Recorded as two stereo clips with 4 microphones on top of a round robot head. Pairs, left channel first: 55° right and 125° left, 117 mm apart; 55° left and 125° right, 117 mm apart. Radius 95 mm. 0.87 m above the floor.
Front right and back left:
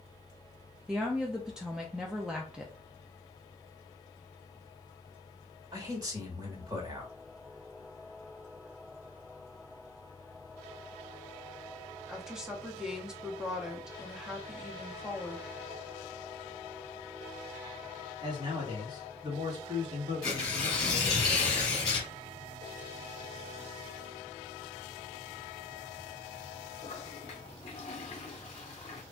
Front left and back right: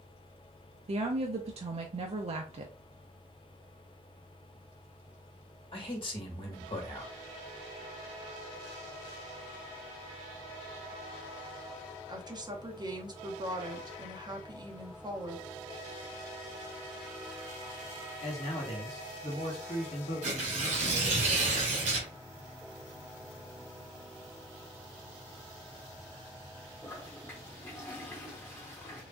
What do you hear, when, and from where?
0.9 s a woman speaking: 150° right, 0.5 m
5.7 s a man speaking: 80° left, 1.6 m
12.1 s a woman speaking: 150° right, 0.9 m
18.2 s a man speaking: 75° left, 1.6 m
20.2 s tearing paper: 110° right, 1.2 m
26.8 s a toilet flushing: 20° right, 0.6 m